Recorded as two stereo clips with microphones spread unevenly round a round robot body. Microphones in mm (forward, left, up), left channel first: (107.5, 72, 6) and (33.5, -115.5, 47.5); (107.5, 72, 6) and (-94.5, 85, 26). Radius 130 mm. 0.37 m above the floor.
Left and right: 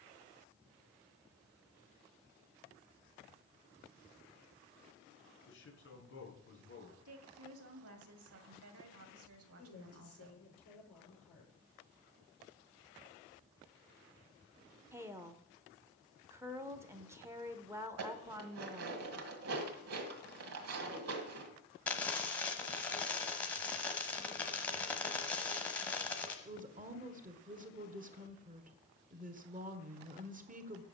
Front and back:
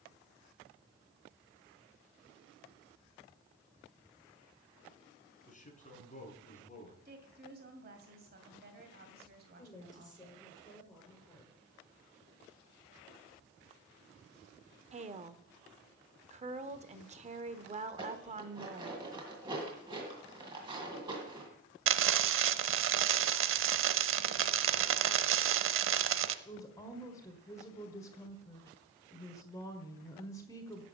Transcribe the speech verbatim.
The ships are on board. Take crews on glasses, some Confederate officers watching the Hail, curled and carried well up on moor. It was almost with visible discomfort, this longing, unspeakable.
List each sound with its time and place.
5.5 s a man speaking: 50° left, 5 m
7.0 s a woman speaking: 130° right, 2 m
9.6 s a woman speaking: 65° left, 7.5 m
14.9 s a woman speaking: 160° left, 1.0 m
18.0 s dishes clattering: 110° right, 2.0 m
21.9 s frying: 150° left, 0.8 m
26.4 s a woman speaking: 65° right, 1.5 m